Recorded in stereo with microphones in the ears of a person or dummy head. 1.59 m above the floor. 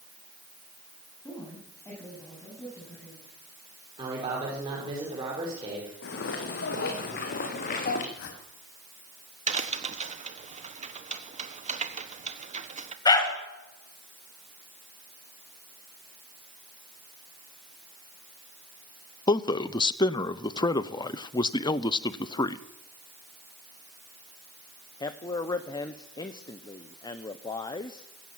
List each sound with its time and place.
1.2 s a woman speaking: 15° left (ahead or behind), 10 m
4.0 s a man speaking: 30° right (ahead or behind), 5.5 m
6.0 s footsteps: 60° left (ahead or behind), 4.5 m; by 8.1 s 45° left (ahead or behind), 4 m
8.2 s a whoosh: 65° left (ahead or behind), 4 m
9.5 s a crack: 35° right (ahead or behind), 1.2 m
13.1 s a dog barking: 25° left (ahead or behind), 4 m
19.3 s a man speaking: 25° left (ahead or behind), 0.8 m
25.0 s a man speaking: 25° left (ahead or behind), 0.9 m